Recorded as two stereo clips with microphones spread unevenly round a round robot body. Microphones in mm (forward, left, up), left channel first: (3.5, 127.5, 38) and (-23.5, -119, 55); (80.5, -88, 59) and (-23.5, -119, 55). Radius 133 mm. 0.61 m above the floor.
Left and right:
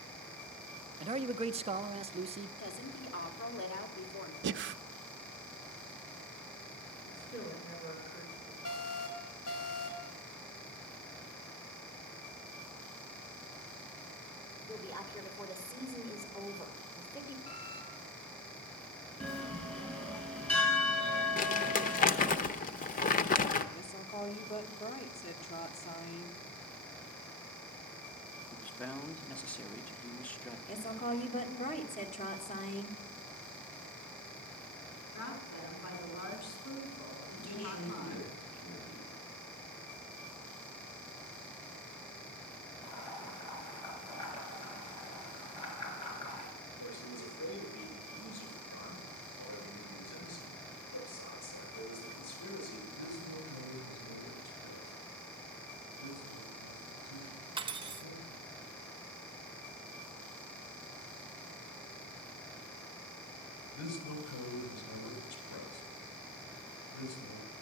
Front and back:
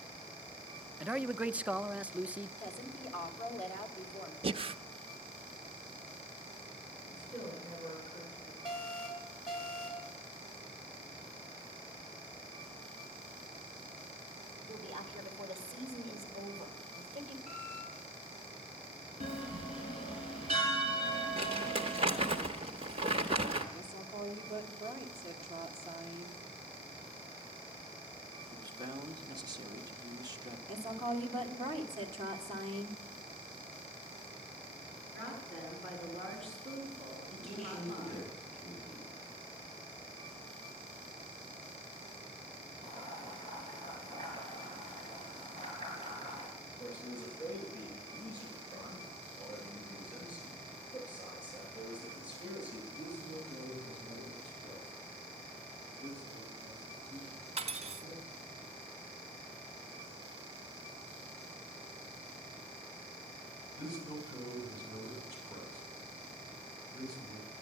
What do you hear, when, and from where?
1.0 s a man speaking: 115° right, 0.5 m
2.6 s a woman speaking: 90° left, 1.7 m
4.4 s breathing: 135° right, 0.5 m
7.1 s a woman speaking: 140° left, 7.5 m
8.7 s an alarm: 110° left, 4 m
14.6 s a woman speaking: 160° left, 2 m
17.5 s a squeak: 155° left, 2.5 m
19.2 s a bell: 170° left, 6 m
21.4 s crumpling: 145° left, 0.6 m
23.7 s a woman speaking: 145° left, 1.3 m
28.5 s a man speaking: 165° left, 1.0 m
30.7 s a woman speaking: 140° left, 1.9 m
35.1 s a woman speaking: 105° left, 6 m
37.4 s a man speaking: 110° left, 5.5 m
42.8 s boiling: 155° left, 6.5 m
46.8 s a man speaking: 90° left, 9.5 m
53.0 s a man speaking: 85° left, 9.5 m
57.6 s cutlery clinking: 170° right, 0.8 m
63.7 s a man speaking: 75° left, 3 m